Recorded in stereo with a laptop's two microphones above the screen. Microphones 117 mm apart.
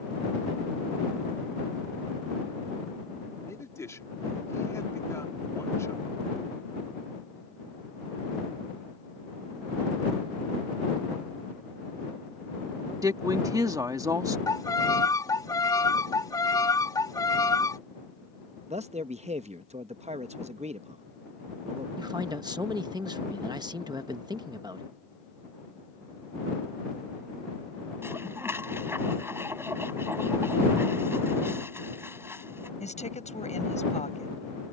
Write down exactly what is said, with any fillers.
In addition, he had begun one child. Dick winked his eyes also. Thus their behavior toward the pirates was agreed upon. Although you find out so many things from me that I seem to have been thinking about it. His tickets were in his pocket.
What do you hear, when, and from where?
3.5 s a man speaking: 25° left (ahead or behind)
13.0 s a woman speaking: 30° right (ahead or behind)
14.5 s a violin: 30° left (ahead or behind)
18.7 s a man speaking: 75° right (ahead or behind)
22.0 s a man speaking: 40° right (ahead or behind)
28.0 s dishes clattering: 20° right (ahead or behind)
32.8 s a woman speaking: 85° left